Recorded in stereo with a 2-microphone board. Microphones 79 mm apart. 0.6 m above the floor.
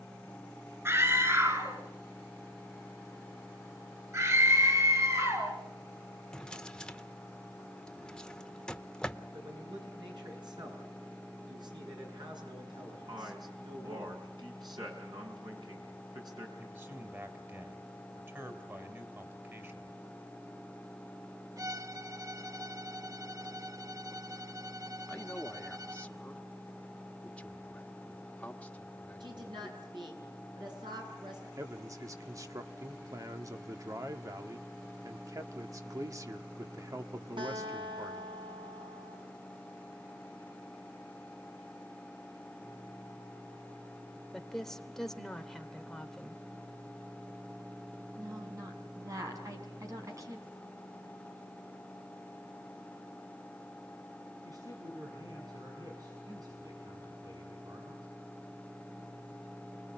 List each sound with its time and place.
0.8 s a scream: 35° right (ahead or behind), 7 m; by 5.5 s 45° right (ahead or behind), 9 m
6.3 s a drawer: 10° left (ahead or behind), 0.8 m
9.3 s a man speaking: 65° right (ahead or behind), 8.5 m
13.1 s a man speaking: 65° right (ahead or behind), 6 m
16.6 s a man speaking: 30° right (ahead or behind), 4 m
21.6 s a violin: 45° right (ahead or behind), 0.9 m
25.1 s a man speaking: 15° left (ahead or behind), 1.3 m
29.2 s a woman speaking: 65° right (ahead or behind), 8 m
31.6 s a man speaking: 45° right (ahead or behind), 1.6 m
37.4 s a guitar: 80° right, 6 m
44.3 s a woman speaking: 5° left (ahead or behind), 2 m
48.2 s a woman speaking: 45° right (ahead or behind), 6.5 m
54.4 s a man speaking: 55° right (ahead or behind), 6.5 m